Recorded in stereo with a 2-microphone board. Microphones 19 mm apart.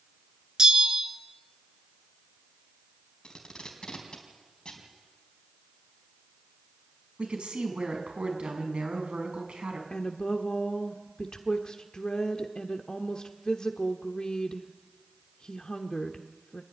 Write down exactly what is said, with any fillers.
We could see where it poured down a narrow vertical cataract. And above all, betwixt dread and an almost physical greed, he hungered for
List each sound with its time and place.
0.6 s a bell: 40° right (ahead or behind), 1.2 m
3.2 s tape being pulled: 50° left (ahead or behind), 4 m
7.2 s a woman speaking: 70° right (ahead or behind), 4.5 m
9.9 s a woman speaking: 45° left (ahead or behind), 1.0 m